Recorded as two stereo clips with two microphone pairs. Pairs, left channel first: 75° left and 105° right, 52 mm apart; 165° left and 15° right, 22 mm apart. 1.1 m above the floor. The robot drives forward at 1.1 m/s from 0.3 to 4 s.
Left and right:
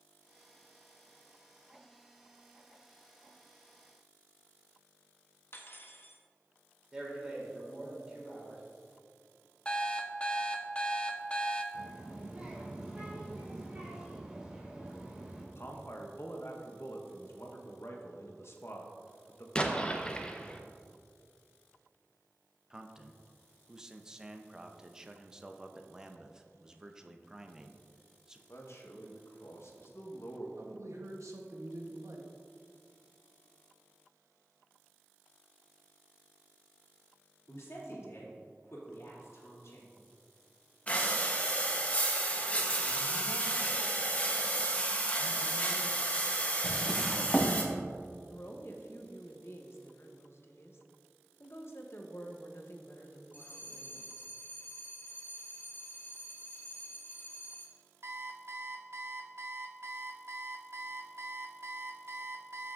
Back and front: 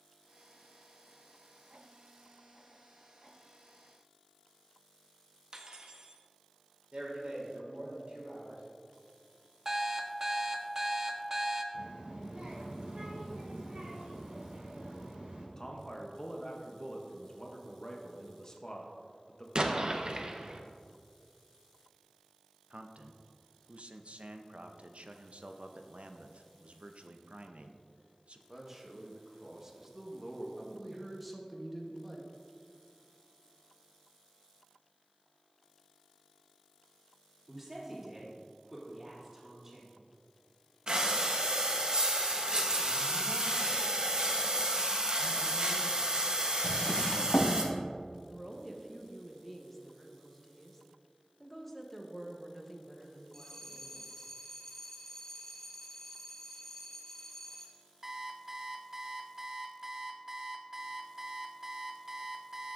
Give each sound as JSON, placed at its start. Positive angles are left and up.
{"t": 5.5, "sound": "cutlery clinking", "azimuth_deg": 35, "distance_m": 0.9}
{"t": 6.9, "sound": "a man speaking", "azimuth_deg": -35, "distance_m": 3.0}
{"t": 9.7, "sound": "an alarm clock", "azimuth_deg": 35, "distance_m": 0.6}
{"t": 11.7, "sound": "a child speaking", "azimuth_deg": -35, "distance_m": 2.5}
{"t": 15.6, "sound": "a man speaking", "azimuth_deg": 105, "distance_m": 0.7}
{"t": 19.6, "sound": "an explosion", "azimuth_deg": 10, "distance_m": 0.7}
{"t": 22.7, "sound": "a man speaking", "azimuth_deg": -30, "distance_m": 0.6}
{"t": 28.5, "sound": "a man speaking", "azimuth_deg": 55, "distance_m": 1.1}
{"t": 30.6, "sound": "a man speaking", "azimuth_deg": -105, "distance_m": 1.0}
{"t": 37.5, "sound": "a woman speaking", "azimuth_deg": 55, "distance_m": 2.5}
{"t": 40.9, "sound": "breathing", "azimuth_deg": 15, "distance_m": 0.9}
{"t": 46.6, "sound": "a drawer", "azimuth_deg": 160, "distance_m": 0.8}
{"t": 48.3, "sound": "a woman speaking", "azimuth_deg": 85, "distance_m": 0.9}
{"t": 53.3, "sound": "a bell", "azimuth_deg": 100, "distance_m": 0.9}
{"t": 58.0, "sound": "an alarm clock", "azimuth_deg": -90, "distance_m": 0.6}